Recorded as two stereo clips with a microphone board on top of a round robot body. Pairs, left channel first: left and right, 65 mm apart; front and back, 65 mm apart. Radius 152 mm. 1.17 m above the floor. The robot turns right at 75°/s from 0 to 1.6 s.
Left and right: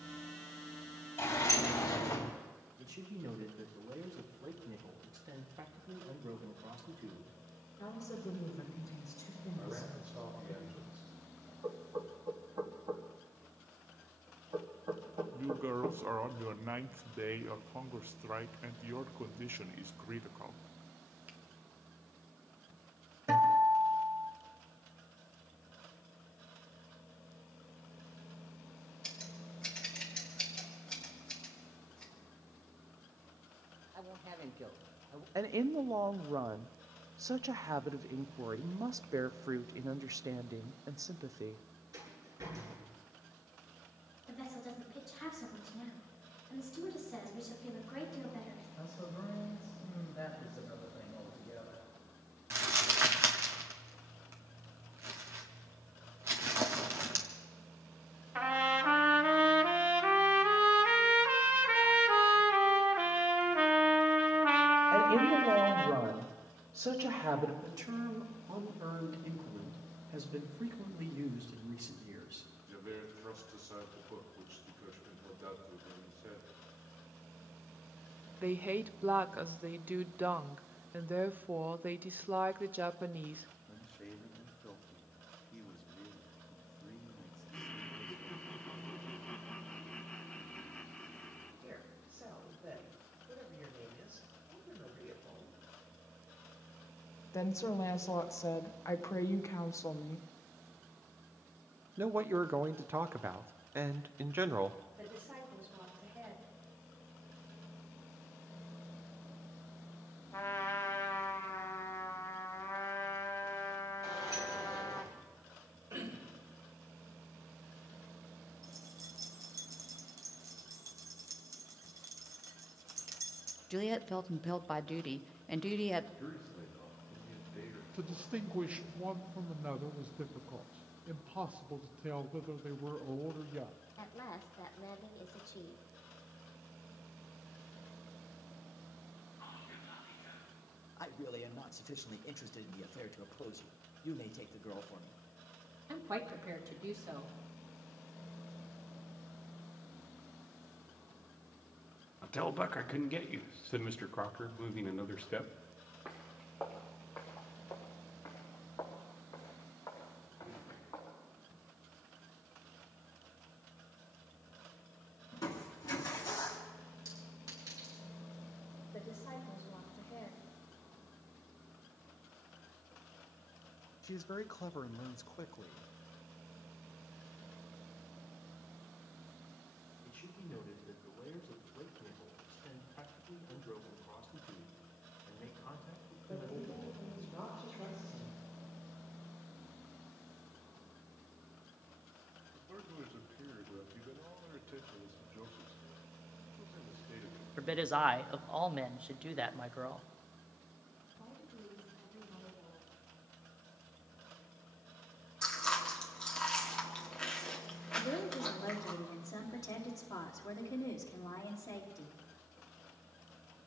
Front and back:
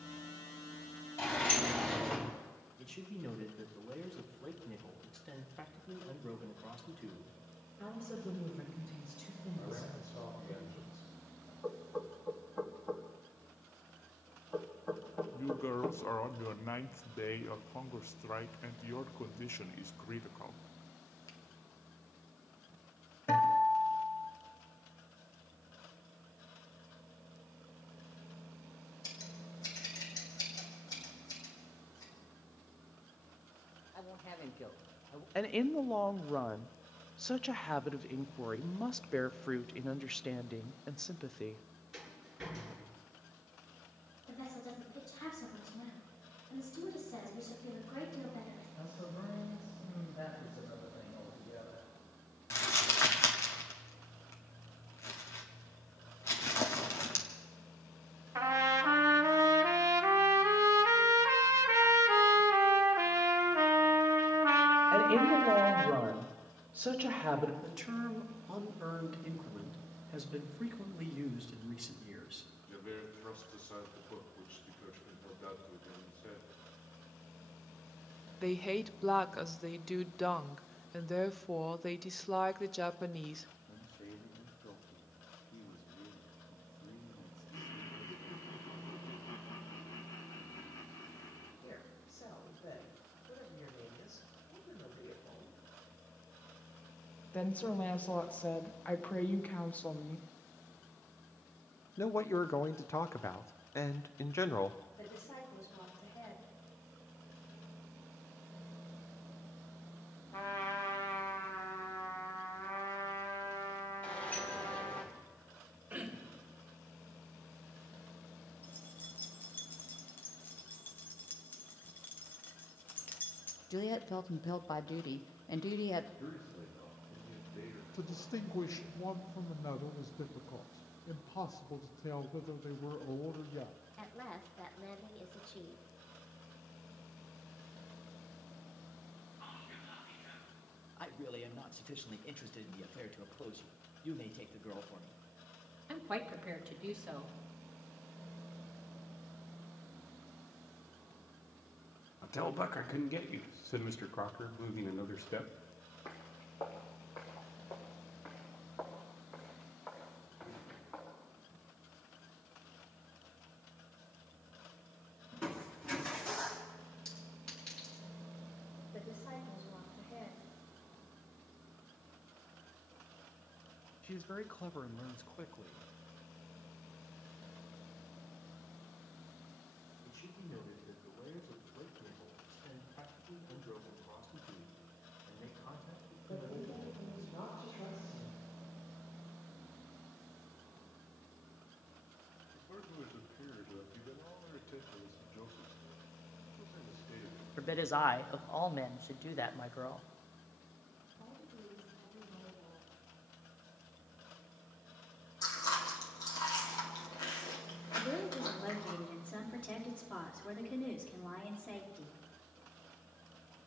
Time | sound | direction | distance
1.2 | a sliding door | 45° left | 3 m
2.8 | a man speaking | 85° right | 2 m
7.8 | a woman speaking | 65° left | 6.5 m
9.6 | a man speaking | 20° right | 5 m
11.6 | knocking | 80° right | 2.0 m
15.3 | a woman speaking | 40° right | 0.9 m
21.3 | a finger snap | 30° right | 0.9 m
23.3 | a guitar | 50° right | 1.9 m
29.0 | scissors | 15° left | 2.5 m
33.9 | a man speaking | 50° right | 1.2 m
35.4 | a woman speaking | 80° right | 0.6 m
41.9 | a rattle | 95° right | 9 m
44.3 | a woman speaking | 5° right | 9 m
48.8 | a man speaking | 25° left | 5 m
52.5 | crumpling | 45° right | 1.4 m
58.4 | a trumpet | 150° right | 1.4 m
64.9 | a woman speaking | 115° right | 2.5 m
67.6 | a man speaking | 100° right | 3 m
72.7 | a man speaking | 65° right | 4.5 m
78.4 | a woman speaking | 85° right | 0.6 m
83.7 | a man speaking | 5° left | 1.8 m
87.5 | laughter | 15° left | 2 m
91.6 | a woman speaking | 25° right | 5.5 m
97.3 | a woman speaking | 65° left | 1.2 m
102.0 | a man speaking | 40° right | 0.6 m
105.0 | a woman speaking | 35° right | 4.5 m
110.3 | a trumpet | 45° left | 1.8 m
114.0 | a sliding door | 65° right | 3 m
115.9 | throat clearing | 115° right | 4 m
118.6 | keys jangling | 60° right | 0.9 m
123.7 | a woman speaking | 5° left | 0.7 m
126.2 | a man speaking | 5° left | 4 m
127.9 | a man speaking | 20° right | 0.7 m
134.0 | a woman speaking | 75° left | 1.5 m
139.4 | whispering | 40° left | 4.5 m
141.0 | a man speaking | 65° left | 1.1 m
145.9 | a woman speaking | 110° right | 2 m
152.2 | a man speaking | 25° left | 1.3 m
156.1 | footsteps | 25° right | 2 m
160.4 | an explosion | 35° right | 2.5 m
165.3 | crushing | 75° left | 2.5 m
167.1 | a clink | 80° right | 9 m
168.9 | a woman speaking | 45° left | 7 m
174.0 | a man speaking | 70° left | 0.5 m
180.0 | a man speaking | 25° left | 5 m
186.3 | a woman speaking | 5° right | 7.5 m
192.5 | a man speaking | 40° right | 1.6 m
197.6 | a man speaking | 25° right | 0.9 m
201.2 | a woman speaking | 15° right | 9 m
205.4 | chewing | 10° left | 2 m
207.9 | a woman speaking | 70° left | 3.5 m